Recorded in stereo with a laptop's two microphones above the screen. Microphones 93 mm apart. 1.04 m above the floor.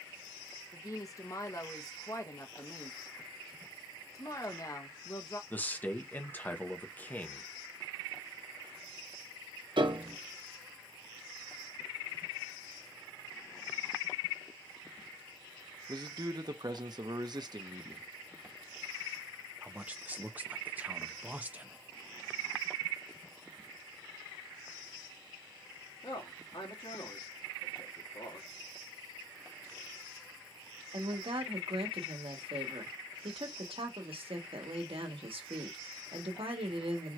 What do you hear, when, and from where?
0.7 s a woman speaking: 40° left (ahead or behind), 1.0 m
5.5 s a man speaking: 20° left (ahead or behind), 1.0 m
9.8 s a piano: 65° right (ahead or behind), 0.7 m
15.9 s a man speaking: 50° right (ahead or behind), 1.0 m
19.6 s a man speaking: 20° right (ahead or behind), 0.9 m
26.0 s a man speaking: 75° left (ahead or behind), 2 m
30.9 s a woman speaking: 80° right, 1.3 m